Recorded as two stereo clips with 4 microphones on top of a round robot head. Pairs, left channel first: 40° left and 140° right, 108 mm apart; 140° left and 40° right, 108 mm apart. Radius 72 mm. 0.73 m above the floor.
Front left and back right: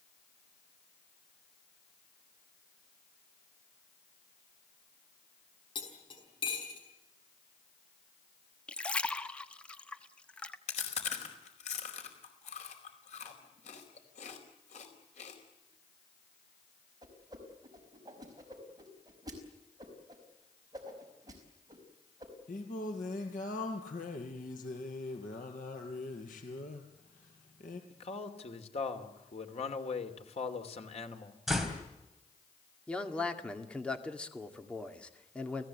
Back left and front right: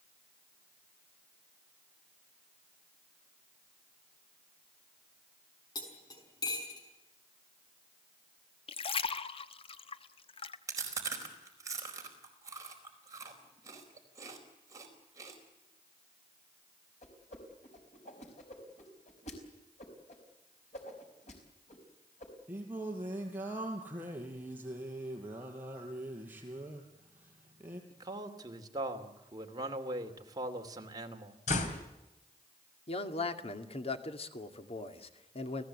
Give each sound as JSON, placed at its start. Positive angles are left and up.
{"t": 5.8, "sound": "cutlery clinking", "azimuth_deg": 85, "distance_m": 5.5}
{"t": 8.7, "sound": "a splash", "azimuth_deg": 120, "distance_m": 1.1}
{"t": 10.7, "sound": "chewing", "azimuth_deg": 20, "distance_m": 4.5}
{"t": 17.0, "sound": "a whoosh", "azimuth_deg": 160, "distance_m": 5.0}
{"t": 22.5, "sound": "singing", "azimuth_deg": 35, "distance_m": 3.5}
{"t": 27.9, "sound": "a man speaking", "azimuth_deg": 15, "distance_m": 2.5}
{"t": 31.5, "sound": "a door slam", "azimuth_deg": 130, "distance_m": 3.5}
{"t": 32.9, "sound": "a man speaking", "azimuth_deg": 120, "distance_m": 2.0}